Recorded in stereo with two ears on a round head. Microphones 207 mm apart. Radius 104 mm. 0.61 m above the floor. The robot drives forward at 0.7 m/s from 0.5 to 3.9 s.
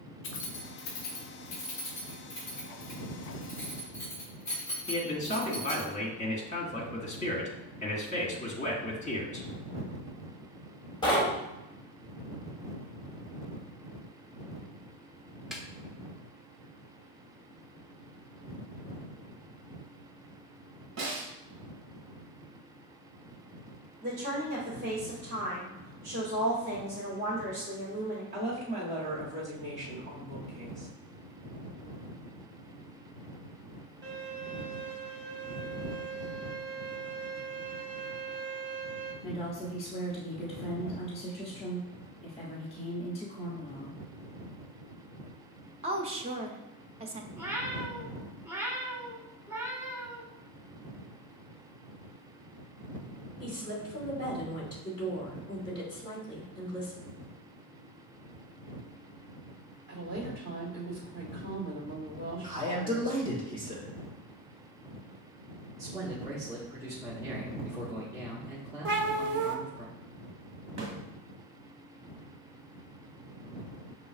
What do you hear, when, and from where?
0.2 s keys jangling: 50° left (ahead or behind), 0.8 m; by 5.9 s 15° left (ahead or behind), 2.5 m
4.9 s a man speaking: 30° left (ahead or behind), 1.3 m
11.0 s knocking: 20° left (ahead or behind), 1.4 m
15.5 s a snare drum: centre (ahead or behind), 0.7 m
21.0 s a snare drum: 60° right (ahead or behind), 1.5 m
24.0 s a woman speaking: 30° right (ahead or behind), 1.3 m
28.3 s a woman speaking: 30° right (ahead or behind), 1.5 m
34.0 s a violin: 15° right (ahead or behind), 1.5 m
39.2 s a woman speaking: 25° left (ahead or behind), 1.2 m
45.8 s a woman speaking: 25° right (ahead or behind), 0.6 m
47.4 s a cat meowing: 10° right (ahead or behind), 0.8 m
53.4 s a woman speaking: 20° left (ahead or behind), 2.5 m
59.9 s a woman speaking: 25° right (ahead or behind), 2 m
62.4 s a man speaking: 25° right (ahead or behind), 1.7 m
65.8 s a man speaking: 15° right (ahead or behind), 1.2 m
68.8 s a cat meowing: 50° right (ahead or behind), 0.6 m
70.8 s a snare drum: 50° right (ahead or behind), 1.3 m